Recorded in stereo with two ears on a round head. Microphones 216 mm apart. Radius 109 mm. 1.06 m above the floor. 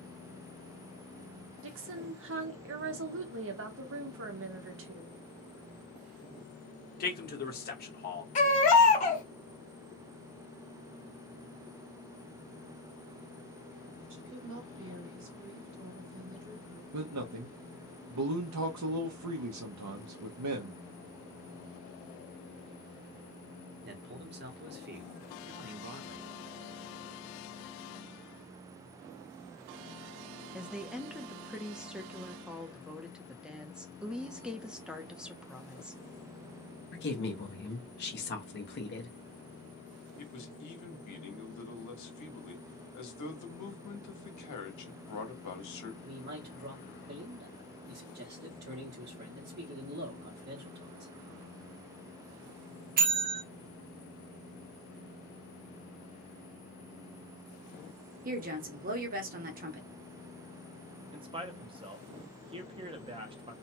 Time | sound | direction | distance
1.6 | a woman speaking | 55° right (ahead or behind) | 0.9 m
7.0 | a man speaking | 40° left (ahead or behind) | 1.0 m
8.3 | a baby crying | 30° left (ahead or behind) | 1.1 m
14.1 | a woman speaking | 55° right (ahead or behind) | 1.1 m
16.9 | a man speaking | 75° right (ahead or behind) | 0.5 m
23.8 | a man speaking | 45° right (ahead or behind) | 1.0 m
30.5 | a woman speaking | 5° right (ahead or behind) | 0.6 m
36.9 | a woman speaking | 45° left (ahead or behind) | 0.9 m
40.2 | a man speaking | 85° left | 1.2 m
46.0 | a man speaking | 45° right (ahead or behind) | 0.9 m
53.0 | a bell | 40° right (ahead or behind) | 0.7 m
58.2 | a woman speaking | 35° right (ahead or behind) | 0.8 m
61.1 | a man speaking | 20° right (ahead or behind) | 0.6 m